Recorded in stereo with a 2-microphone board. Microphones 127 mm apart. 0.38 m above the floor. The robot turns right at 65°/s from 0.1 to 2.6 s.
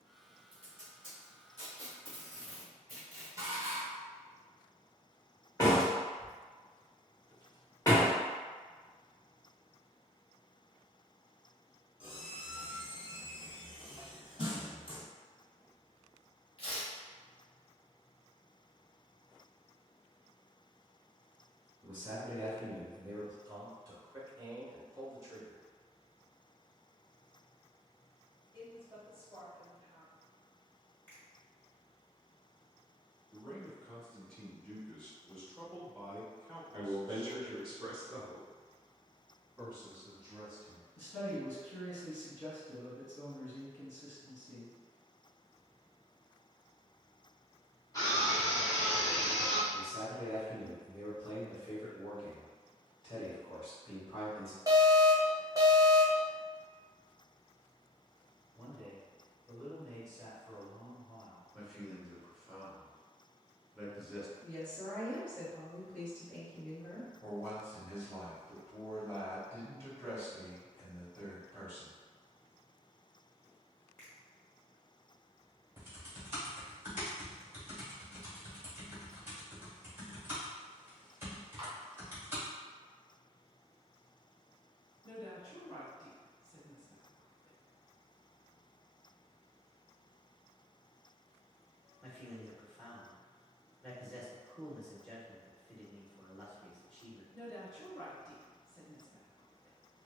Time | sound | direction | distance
0.5 | tape being pulled | 30° right (ahead or behind) | 1.3 m
3.4 | dishes clattering | 25° right (ahead or behind) | 0.8 m
5.6 | a door slam | 25° left (ahead or behind) | 1.0 m
12.0 | a squeak | 50° left (ahead or behind) | 1.1 m
16.6 | tearing paper | 45° left (ahead or behind) | 0.8 m
21.8 | a man speaking | 15° right (ahead or behind) | 1.2 m
23.4 | a man speaking | 25° right (ahead or behind) | 0.9 m
28.5 | a woman speaking | 15° right (ahead or behind) | 1.5 m
31.1 | a finger snap | 15° left (ahead or behind) | 1.2 m
33.3 | a man speaking | 5° left (ahead or behind) | 1.1 m
36.7 | a man speaking | 30° right (ahead or behind) | 1.3 m
39.6 | a man speaking | 10° right (ahead or behind) | 1.2 m
41.0 | a man speaking | 20° left (ahead or behind) | 1.6 m
47.9 | a scream | 25° left (ahead or behind) | 1.1 m
49.7 | a man speaking | 30° left (ahead or behind) | 1.7 m
54.7 | an alarm | 30° right (ahead or behind) | 0.7 m
58.5 | a man speaking | 5° left (ahead or behind) | 1.4 m
61.5 | a man speaking | centre (ahead or behind) | 0.8 m
64.4 | a woman speaking | 5° left (ahead or behind) | 1.3 m
67.2 | a man speaking | 20° left (ahead or behind) | 1.7 m
74.0 | a finger snap | 15° left (ahead or behind) | 1.6 m
75.8 | typing on a keyboard | 15° right (ahead or behind) | 1.2 m
81.6 | a clap | 35° right (ahead or behind) | 1.1 m
85.0 | a woman speaking | 30° left (ahead or behind) | 1.2 m
92.0 | a man speaking | 5° left (ahead or behind) | 0.9 m
97.3 | a woman speaking | 30° left (ahead or behind) | 1.3 m